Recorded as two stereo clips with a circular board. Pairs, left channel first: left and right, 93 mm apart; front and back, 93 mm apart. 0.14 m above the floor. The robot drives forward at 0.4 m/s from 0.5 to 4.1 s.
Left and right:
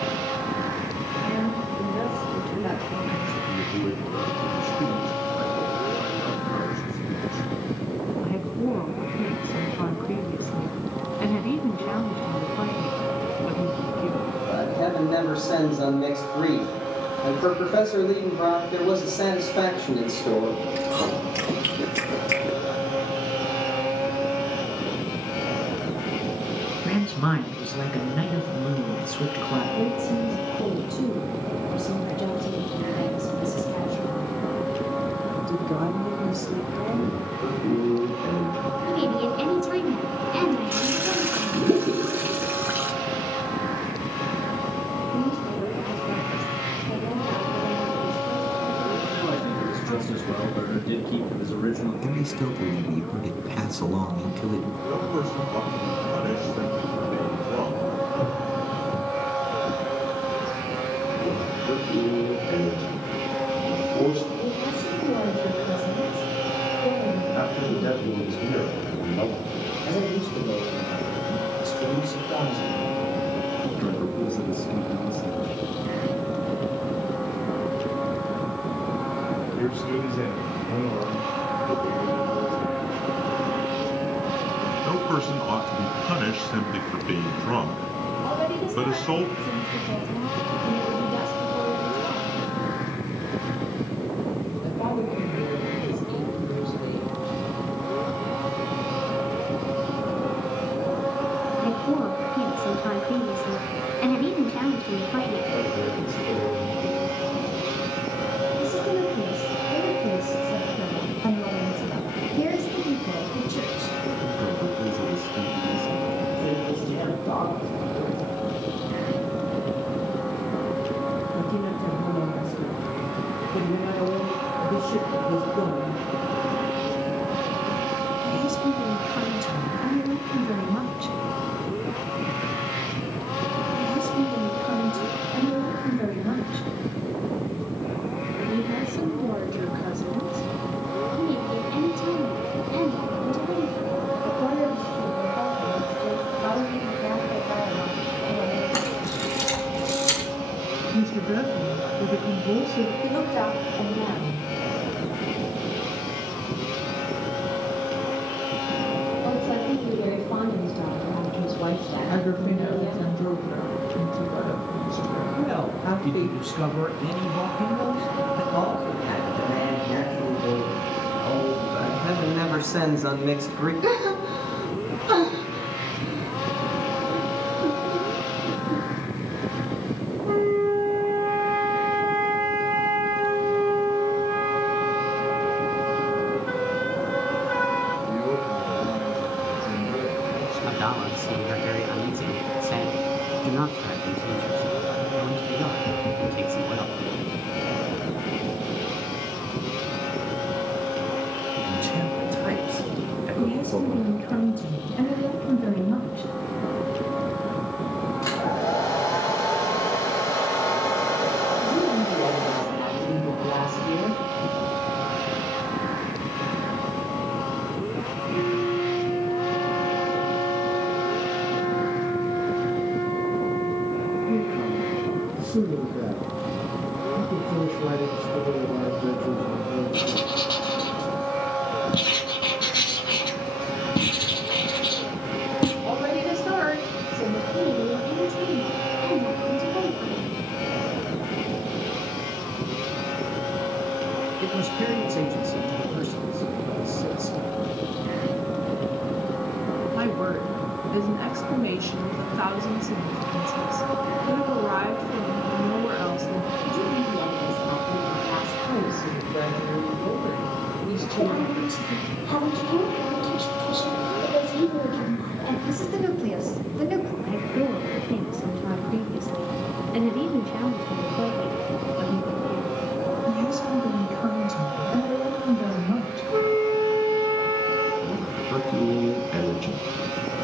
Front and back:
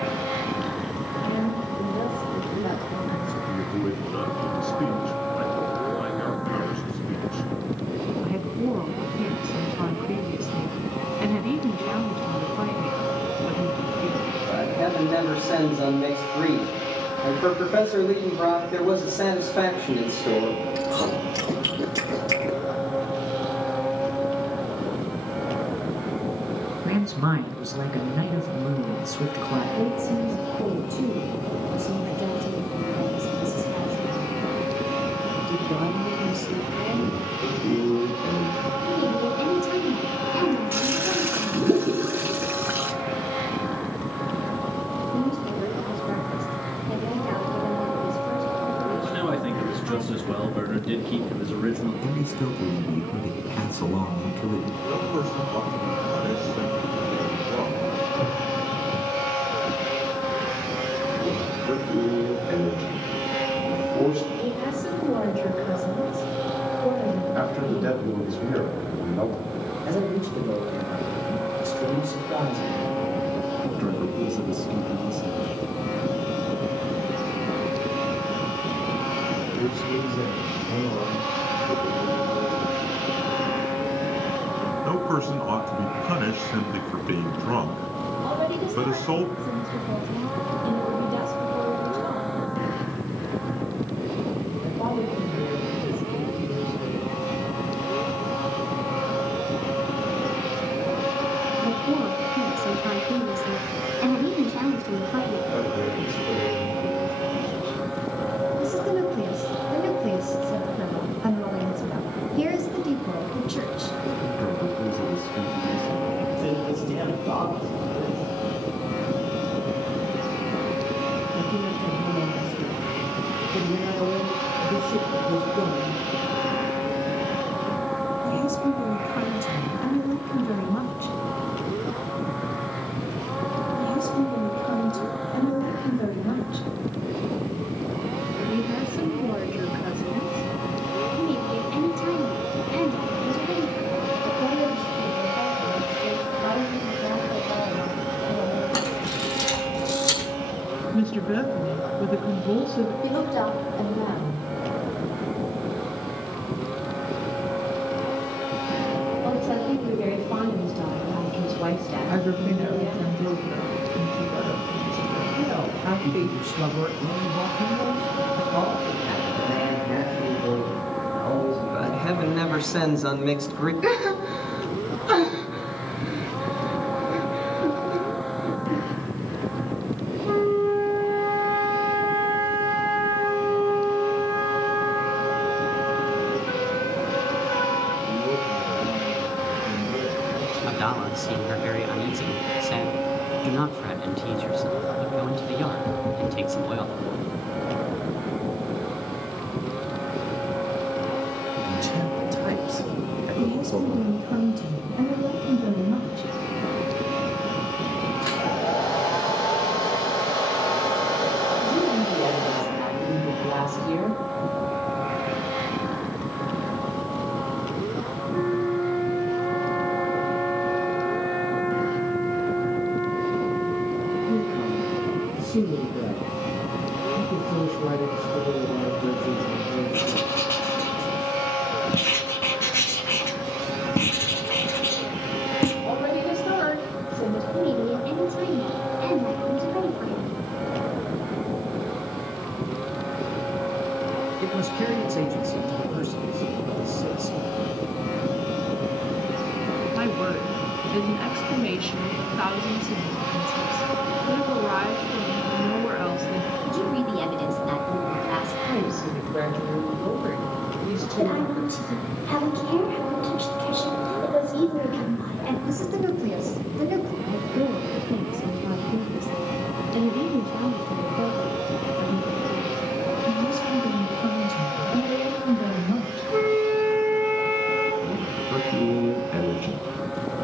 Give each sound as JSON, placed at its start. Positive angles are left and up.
{"t": 1.2, "sound": "a woman speaking", "azimuth_deg": 10, "distance_m": 5.0}
{"t": 3.5, "sound": "a man speaking", "azimuth_deg": 60, "distance_m": 1.6}
{"t": 8.2, "sound": "a woman speaking", "azimuth_deg": 120, "distance_m": 1.1}
{"t": 14.5, "sound": "a man speaking", "azimuth_deg": 65, "distance_m": 5.5}
{"t": 20.8, "sound": "chewing", "azimuth_deg": -145, "distance_m": 3.5}
{"t": 26.9, "sound": "a man speaking", "azimuth_deg": 160, "distance_m": 1.8}
{"t": 29.7, "sound": "a woman speaking", "azimuth_deg": 125, "distance_m": 4.0}
{"t": 35.5, "sound": "a woman speaking", "azimuth_deg": -135, "distance_m": 3.5}
{"t": 36.9, "sound": "a man speaking", "azimuth_deg": 40, "distance_m": 5.0}
{"t": 38.9, "sound": "a woman speaking", "azimuth_deg": -5, "distance_m": 1.7}
{"t": 40.7, "sound": "a toilet flushing", "azimuth_deg": -135, "distance_m": 0.9}
{"t": 45.1, "sound": "a woman speaking", "azimuth_deg": 85, "distance_m": 3.5}
{"t": 49.0, "sound": "a man speaking", "azimuth_deg": 105, "distance_m": 2.5}
{"t": 52.0, "sound": "a man speaking", "azimuth_deg": -10, "distance_m": 1.1}
{"t": 54.9, "sound": "a man speaking", "azimuth_deg": -140, "distance_m": 4.0}
{"t": 58.2, "sound": "laughter", "azimuth_deg": 45, "distance_m": 6.5}
{"t": 61.2, "sound": "a man speaking", "azimuth_deg": 105, "distance_m": 5.0}
{"t": 64.4, "sound": "a woman speaking", "azimuth_deg": 80, "distance_m": 8.0}
{"t": 67.3, "sound": "a man speaking", "azimuth_deg": 105, "distance_m": 5.0}
{"t": 69.8, "sound": "a man speaking", "azimuth_deg": 120, "distance_m": 4.0}
{"t": 73.6, "sound": "a man speaking", "azimuth_deg": 120, "distance_m": 1.7}
{"t": 79.6, "sound": "a man speaking", "azimuth_deg": 20, "distance_m": 3.5}
{"t": 84.8, "sound": "a man speaking", "azimuth_deg": -160, "distance_m": 1.1}
{"t": 88.2, "sound": "a woman speaking", "azimuth_deg": 150, "distance_m": 3.0}
{"t": 94.6, "sound": "a woman speaking", "azimuth_deg": 65, "distance_m": 5.5}
{"t": 101.6, "sound": "a woman speaking", "azimuth_deg": 155, "distance_m": 1.2}
{"t": 105.5, "sound": "a man speaking", "azimuth_deg": 70, "distance_m": 8.0}
{"t": 108.6, "sound": "a woman speaking", "azimuth_deg": 100, "distance_m": 1.8}
{"t": 114.2, "sound": "a man speaking", "azimuth_deg": -55, "distance_m": 1.5}
{"t": 116.4, "sound": "a man speaking", "azimuth_deg": 95, "distance_m": 6.5}
{"t": 121.4, "sound": "a woman speaking", "azimuth_deg": 100, "distance_m": 2.5}
{"t": 128.2, "sound": "a woman speaking", "azimuth_deg": -20, "distance_m": 1.3}
{"t": 133.8, "sound": "a woman speaking", "azimuth_deg": 15, "distance_m": 4.0}
{"t": 138.5, "sound": "a woman speaking", "azimuth_deg": -110, "distance_m": 3.0}
{"t": 141.2, "sound": "a woman speaking", "azimuth_deg": -100, "distance_m": 3.0}
{"t": 144.1, "sound": "a woman speaking", "azimuth_deg": 20, "distance_m": 4.5}
{"t": 148.7, "sound": "a camera shutter", "azimuth_deg": 40, "distance_m": 4.5}
{"t": 150.9, "sound": "a woman speaking", "azimuth_deg": -65, "distance_m": 1.7}
{"t": 153.0, "sound": "a woman speaking", "azimuth_deg": 40, "distance_m": 4.0}
{"t": 159.2, "sound": "a woman speaking", "azimuth_deg": 80, "distance_m": 7.0}
{"t": 162.1, "sound": "a woman speaking", "azimuth_deg": 125, "distance_m": 3.0}
{"t": 165.3, "sound": "a man speaking", "azimuth_deg": -170, "distance_m": 1.3}
{"t": 168.5, "sound": "a man speaking", "azimuth_deg": 75, "distance_m": 6.5}
{"t": 171.7, "sound": "a man speaking", "azimuth_deg": -75, "distance_m": 1.5}
{"t": 173.8, "sound": "a gasp", "azimuth_deg": -105, "distance_m": 1.8}
{"t": 180.2, "sound": "a flute", "azimuth_deg": -115, "distance_m": 4.0}
{"t": 186.5, "sound": "a flute", "azimuth_deg": 15, "distance_m": 1.4}
{"t": 188.1, "sound": "a man speaking", "azimuth_deg": 175, "distance_m": 2.0}
{"t": 190.7, "sound": "a man speaking", "azimuth_deg": -90, "distance_m": 1.2}
{"t": 195.8, "sound": "knocking", "azimuth_deg": 125, "distance_m": 1.2}
{"t": 201.6, "sound": "a man speaking", "azimuth_deg": -150, "distance_m": 2.5}
{"t": 203.4, "sound": "a woman speaking", "azimuth_deg": 160, "distance_m": 3.0}
{"t": 208.2, "sound": "a hair dryer", "azimuth_deg": 45, "distance_m": 7.0}
{"t": 211.6, "sound": "a woman speaking", "azimuth_deg": 55, "distance_m": 7.0}
{"t": 218.3, "sound": "a flute", "azimuth_deg": 75, "distance_m": 5.0}
{"t": 224.3, "sound": "a man speaking", "azimuth_deg": -30, "distance_m": 2.0}
{"t": 229.9, "sound": "writing", "azimuth_deg": 60, "distance_m": 1.2}
{"t": 235.8, "sound": "a woman speaking", "azimuth_deg": -5, "distance_m": 5.5}
{"t": 237.5, "sound": "a woman speaking", "azimuth_deg": -120, "distance_m": 2.0}
{"t": 244.4, "sound": "a man speaking", "azimuth_deg": -135, "distance_m": 1.7}
{"t": 249.9, "sound": "a woman speaking", "azimuth_deg": -110, "distance_m": 1.2}
{"t": 256.7, "sound": "a woman speaking", "azimuth_deg": 90, "distance_m": 2.5}
{"t": 258.7, "sound": "a woman speaking", "azimuth_deg": 100, "distance_m": 7.0}
{"t": 261.2, "sound": "a woman speaking", "azimuth_deg": 70, "distance_m": 6.0}
{"t": 265.7, "sound": "a woman speaking", "azimuth_deg": -160, "distance_m": 1.8}
{"t": 267.2, "sound": "a woman speaking", "azimuth_deg": -170, "distance_m": 3.0}
{"t": 273.3, "sound": "a woman speaking", "azimuth_deg": -5, "distance_m": 5.5}
{"t": 276.3, "sound": "a flute", "azimuth_deg": -120, "distance_m": 1.9}
{"t": 278.0, "sound": "a man speaking", "azimuth_deg": -170, "distance_m": 1.5}